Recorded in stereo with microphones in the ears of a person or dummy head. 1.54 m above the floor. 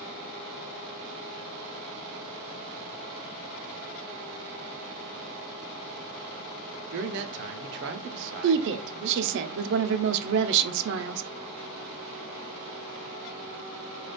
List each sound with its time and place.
6.9 s a man speaking: 70° right (ahead or behind), 0.6 m
8.4 s a woman speaking: 70° right (ahead or behind), 0.5 m